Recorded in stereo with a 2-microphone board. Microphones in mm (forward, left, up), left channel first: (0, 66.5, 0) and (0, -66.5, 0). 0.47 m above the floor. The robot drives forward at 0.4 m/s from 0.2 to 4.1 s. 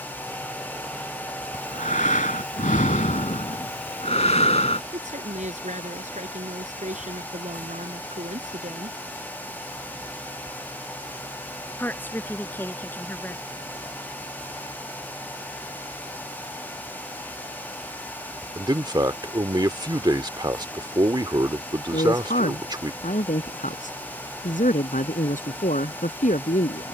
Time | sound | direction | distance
1.5 | breathing | 70° left (ahead or behind) | ?
4.9 | a woman speaking | 65° right (ahead or behind) | ?
11.8 | a woman speaking | 15° left (ahead or behind) | ?
18.6 | a man speaking | 30° right (ahead or behind) | ?
21.9 | a man speaking | 80° left | ?